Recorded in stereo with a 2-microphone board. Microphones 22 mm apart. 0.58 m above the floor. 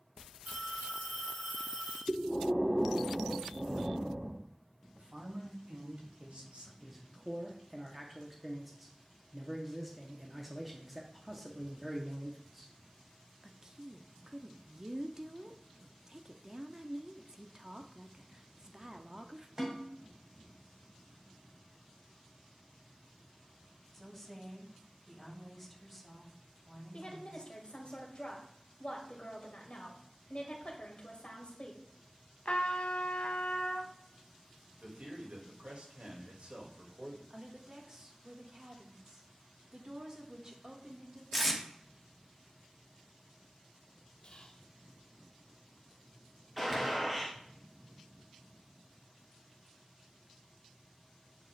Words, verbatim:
A farmer and his, his poor and our actual experiences, never existing in isolation except possibly very young infants. Akil, couldn't you do it? Take it down, I mean, as he talked like a stylographer. So saying, he unlaced herself. He had administered some sort of drug. What, the girl did not know, and it had put her into a sound sleep. Ah! The theory that the press can itself recorded. Under the decks were the cabins, the doors of which opened into the...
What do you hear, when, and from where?
0.5 s a phone ringing: 85° right, 4 m
2.1 s breathing: 15° right (ahead or behind), 0.7 m
5.0 s a woman speaking: 75° right (ahead or behind), 2.5 m
6.8 s a man speaking: 5° right (ahead or behind), 0.8 m
13.4 s a woman speaking: 30° right (ahead or behind), 0.6 m
19.6 s a snare drum: 20° right (ahead or behind), 4 m
23.9 s a woman speaking: centre (ahead or behind), 3.5 m
26.9 s a woman speaking: 60° left (ahead or behind), 2 m
32.5 s a trumpet: 70° left (ahead or behind), 0.9 m
34.8 s a man speaking: 65° right (ahead or behind), 2 m
37.3 s a woman speaking: 30° right (ahead or behind), 1.5 m
41.3 s tape being pulled: 5° right (ahead or behind), 1.2 m
44.2 s whispering: 45° left (ahead or behind), 1.0 m
46.6 s a gunshot: 5° right (ahead or behind), 2.5 m